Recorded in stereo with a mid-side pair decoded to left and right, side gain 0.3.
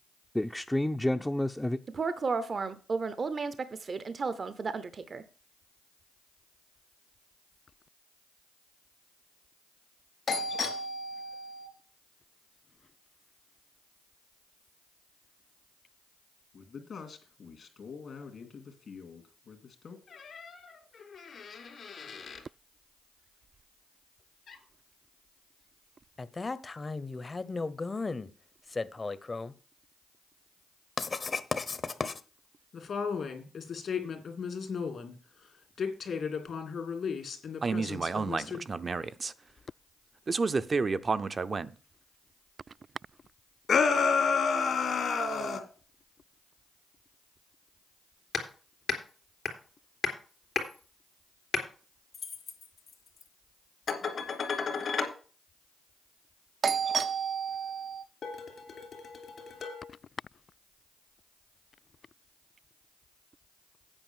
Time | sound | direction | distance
0.3 | a man speaking | 10° left | 0.5 m
1.9 | a woman speaking | 55° right | 0.7 m
10.3 | a doorbell | 65° left | 2.5 m
16.5 | a man speaking | 65° left | 2.5 m
20.1 | a squeak | 65° left | 3 m
26.2 | a man speaking | 30° left | 0.8 m
31.0 | writing | 45° left | 0.9 m
32.7 | a woman speaking | 70° left | 2.5 m
37.6 | a man speaking | 45° right | 0.6 m
43.7 | a shout | 70° left | 2.5 m
48.3 | hammering | 65° left | 3 m
52.1 | keys jangling | 65° left | 2 m
53.9 | dishes clattering | 65° left | 2.5 m
56.6 | a doorbell | 60° right | 0.5 m
58.2 | dishes clattering | 70° left | 3 m